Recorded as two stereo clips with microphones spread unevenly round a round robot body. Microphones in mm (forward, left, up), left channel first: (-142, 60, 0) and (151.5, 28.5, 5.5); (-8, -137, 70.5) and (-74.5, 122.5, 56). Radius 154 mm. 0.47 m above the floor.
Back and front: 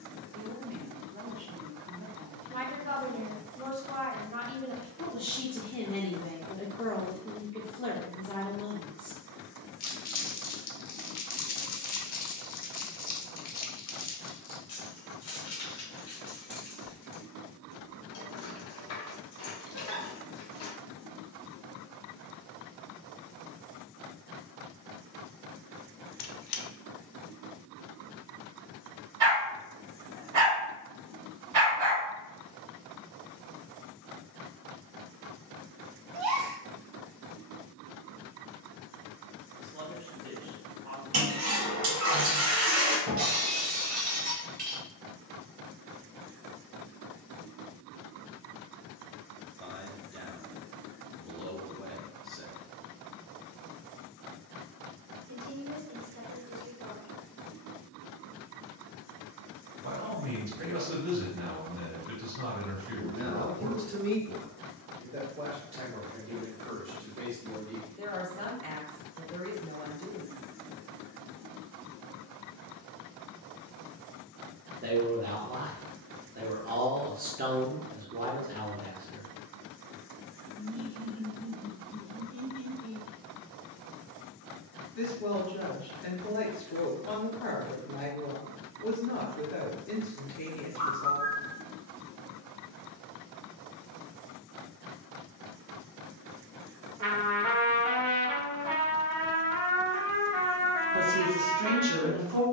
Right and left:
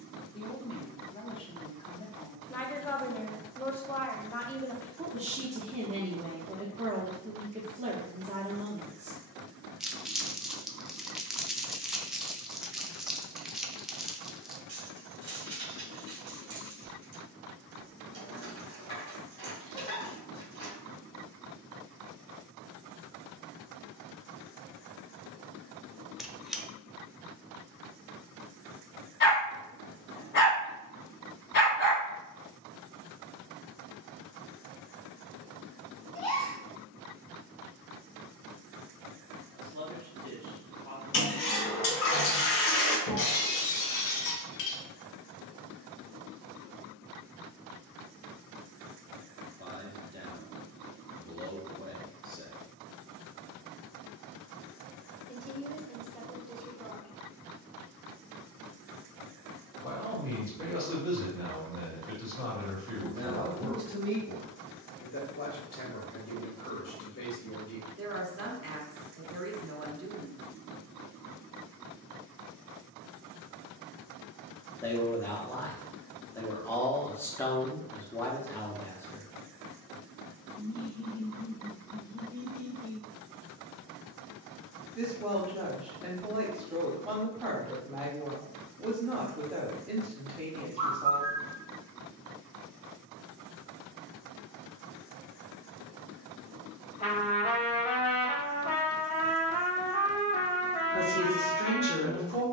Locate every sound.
0.3 s a woman speaking: 20° right, 0.7 m
2.5 s a woman speaking: 5° left, 0.8 m
5.0 s a woman speaking: 120° left, 0.9 m
9.8 s crumpling: 175° right, 0.7 m
14.7 s keys jangling: 135° left, 1.7 m
19.7 s a giggle: 10° right, 1.5 m
26.2 s a squeak: 165° right, 0.6 m
29.2 s a dog barking: 15° right, 1.9 m
36.1 s a gasp: straight ahead, 0.9 m
39.5 s a man speaking: 65° left, 1.5 m
41.1 s a toilet flushing: 25° right, 1.6 m
43.1 s breaking glass: 70° right, 1.3 m
49.6 s a man speaking: 85° left, 1.4 m
55.3 s a woman speaking: 15° left, 1.8 m
59.8 s a man speaking: 25° left, 1.7 m
63.0 s a man speaking: 35° left, 1.9 m
65.0 s a man speaking: 40° right, 1.5 m
67.9 s a woman speaking: 115° left, 1.6 m
74.8 s a man speaking: 5° left, 0.8 m
80.5 s laughter: 130° left, 1.7 m
85.0 s a woman speaking: 155° left, 1.5 m
90.8 s a bird: 95° left, 0.8 m
97.0 s a trumpet: 10° right, 1.6 m
100.9 s a woman speaking: 25° right, 1.3 m